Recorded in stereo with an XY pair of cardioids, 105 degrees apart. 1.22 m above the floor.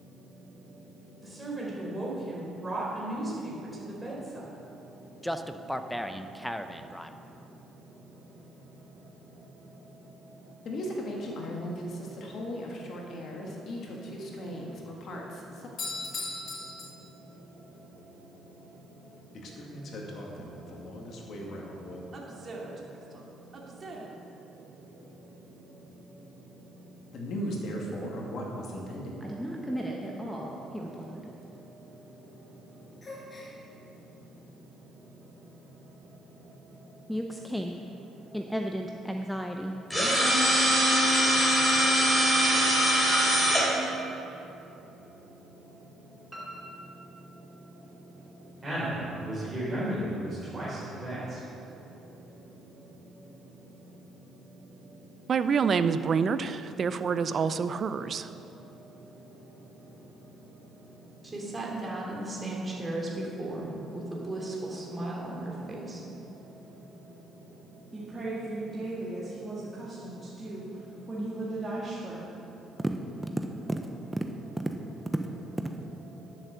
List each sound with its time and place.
1.2 s a woman speaking: 10° right, 4 m
5.2 s a man speaking: 10° left, 0.7 m
10.7 s a woman speaking: 60° left, 1.7 m
15.8 s a doorbell: 55° left, 3 m
19.3 s a man speaking: 65° left, 2.5 m
22.1 s a woman speaking: 35° right, 2.5 m
27.1 s a man speaking: 65° left, 2.5 m
29.2 s a woman speaking: 5° left, 1.2 m
33.0 s a gasp: 30° left, 3.5 m
37.1 s a woman speaking: 5° left, 0.5 m
39.9 s a drill: 10° left, 3.5 m
46.3 s a piano: 10° right, 3 m
48.6 s a man speaking: 10° right, 4 m
55.3 s a woman speaking: 40° right, 0.5 m
61.2 s a woman speaking: 15° right, 3 m
67.9 s a woman speaking: 15° right, 2 m
72.8 s tapping: 5° right, 0.7 m